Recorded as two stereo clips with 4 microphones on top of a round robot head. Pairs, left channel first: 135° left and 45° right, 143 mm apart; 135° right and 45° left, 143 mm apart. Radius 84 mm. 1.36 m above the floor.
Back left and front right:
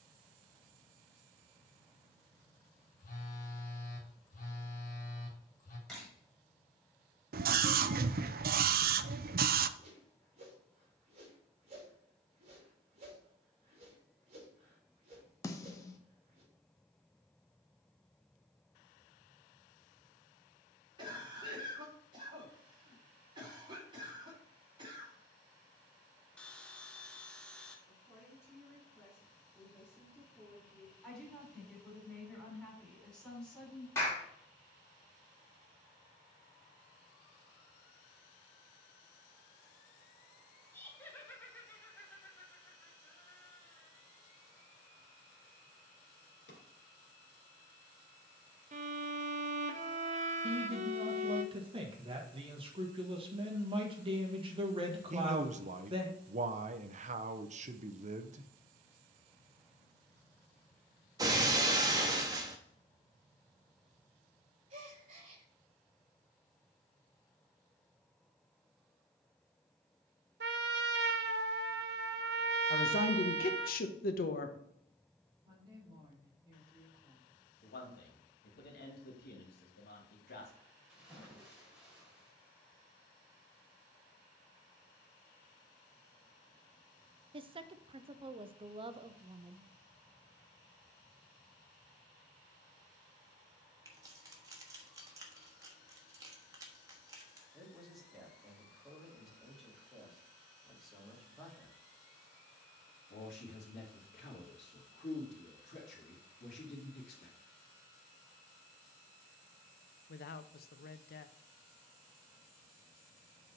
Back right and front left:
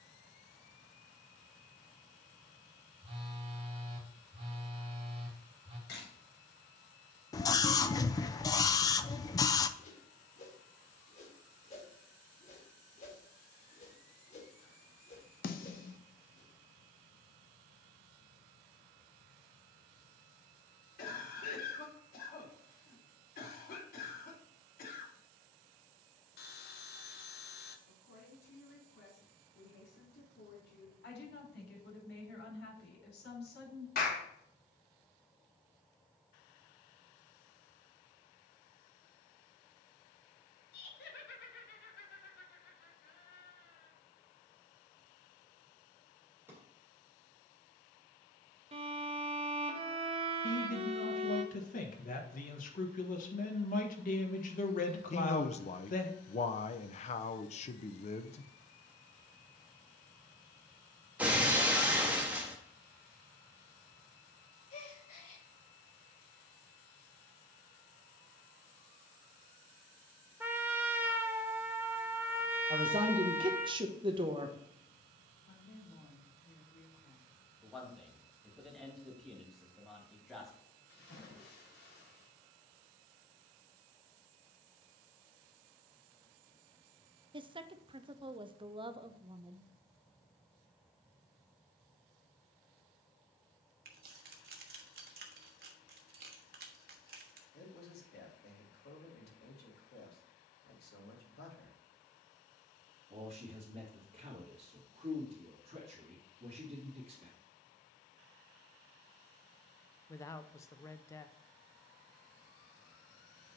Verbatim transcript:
According to your request, we hasten to forward you. I do not think it would have made her unhappy if some sudden... He did not like to think that the unscrupulous men might damage the Red He Cloud. knows life, That why and how it should be lived. A resounding kick shook the door. For one thing, they put an end to the peonage system on Yggdrasil. His second principle was the love of woman. Then it was his death that had coded into ancient force like so much butter. Or she has met with cowardice or cruelty or treachery where she didn't expect. Without was the Red Death.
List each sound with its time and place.
3.0 s a phone buzzing: 100° left, 1.8 m
5.9 s a camera shutter: 140° right, 4 m
7.3 s a scream: 70° right, 0.5 m
9.8 s a whoosh: 90° right, 3 m
15.4 s a snare drum: 160° right, 0.8 m
21.0 s a cough: 105° right, 3.5 m
26.4 s a bell: 145° right, 1.1 m
27.9 s a woman speaking: 145° right, 3.5 m
31.0 s a woman speaking: 140° right, 4 m
34.0 s a clap: 155° right, 3 m
40.7 s laughter: 150° right, 2 m
46.5 s a drawer: 120° left, 1.9 m
48.7 s a violin: 5° right, 0.9 m
50.4 s a man speaking: 100° right, 1.7 m
55.1 s a man speaking: 90° right, 0.8 m
61.2 s breaking glass: 20° right, 0.7 m
64.7 s a gasp: 100° right, 5 m
70.4 s a trumpet: 35° right, 0.6 m
72.7 s a woman speaking: 105° left, 1.1 m
75.4 s a woman speaking: 110° right, 3.5 m
77.6 s a man speaking: 135° left, 2.5 m
80.9 s a splash: 130° right, 3.5 m
87.3 s a woman speaking: straight ahead, 0.6 m
93.8 s keys jangling: 20° left, 1.2 m
97.5 s a man speaking: 135° right, 3 m
103.1 s a man speaking: 100° left, 2.5 m
110.1 s a man speaking: 155° left, 0.6 m